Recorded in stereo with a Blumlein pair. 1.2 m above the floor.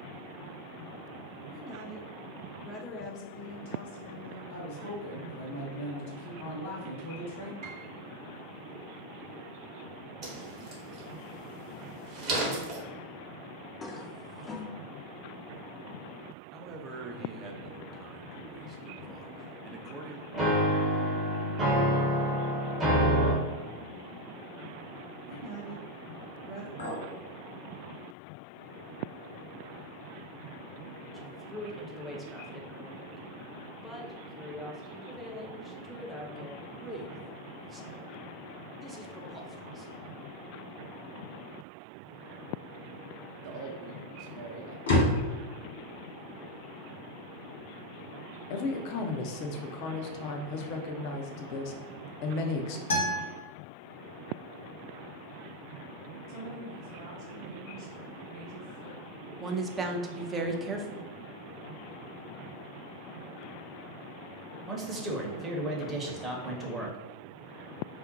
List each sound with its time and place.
1.5 s a woman speaking: 30° right, 1.1 m; by 4.4 s 65° left, 1.1 m
4.5 s a man speaking: 50° left, 1.1 m
7.6 s a piano: 40° right, 1.2 m
10.2 s a whoosh: 35° right, 0.9 m
13.8 s a toilet flushing: 20° left, 0.5 m
16.5 s a man speaking: 25° right, 0.5 m
20.3 s a piano: 20° right, 0.8 m
25.3 s a woman speaking: 5° right, 0.8 m
26.8 s a clink: 60° left, 1.3 m
31.1 s a woman speaking: 5° left, 0.7 m
36.7 s a man speaking: 15° right, 0.7 m
43.4 s a man speaking: 45° right, 0.7 m
44.9 s a door slam: 65° left, 1.4 m
48.5 s a woman speaking: 45° left, 0.5 m
52.9 s a guitar: 65° left, 1.3 m
56.3 s a woman speaking: 40° right, 1.4 m
59.4 s a woman speaking: 15° right, 0.5 m
64.7 s a man speaking: 20° right, 0.8 m